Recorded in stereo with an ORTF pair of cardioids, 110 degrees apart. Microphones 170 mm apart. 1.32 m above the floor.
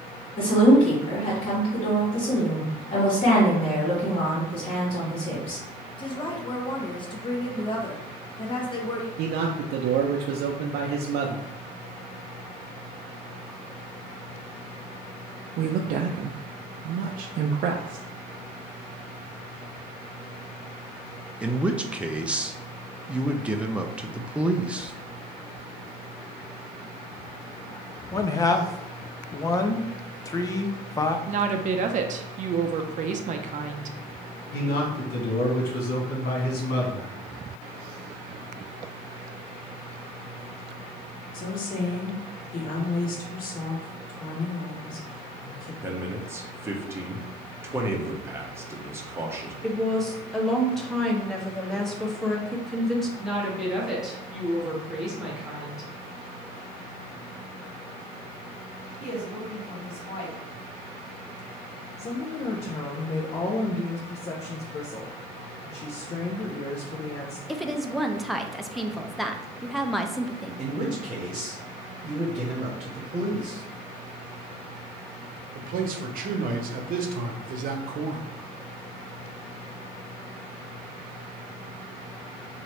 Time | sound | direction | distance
0.4 | a woman speaking | 45° left | 1.7 m
6.0 | a woman speaking | 30° left | 1.2 m
9.2 | a man speaking | 70° right | 0.6 m
15.6 | a woman speaking | 65° right | 0.5 m
21.4 | a man speaking | 5° right | 0.5 m
28.1 | a man speaking | 20° left | 0.6 m
31.3 | a woman speaking | 50° right | 0.6 m
34.5 | a man speaking | 70° left | 1.7 m
41.3 | a woman speaking | 60° left | 1.4 m
45.8 | a man speaking | 15° right | 1.0 m
49.6 | a woman speaking | straight ahead | 1.1 m
53.2 | a woman speaking | 5° right | 1.7 m
59.0 | a woman speaking | 35° left | 2 m
62.0 | a woman speaking | 35° left | 0.7 m
67.5 | a woman speaking | straight ahead | 0.5 m
70.6 | a man speaking | 35° right | 1.2 m
75.5 | a man speaking | 55° right | 0.9 m